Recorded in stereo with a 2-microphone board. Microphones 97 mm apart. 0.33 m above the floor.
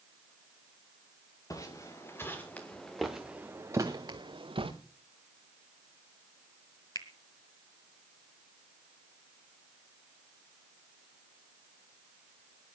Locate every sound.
1.5 s footsteps: 35° left (ahead or behind), 3 m; by 4.7 s 65° right (ahead or behind), 2 m
7.0 s a finger snap: 40° left (ahead or behind), 1.5 m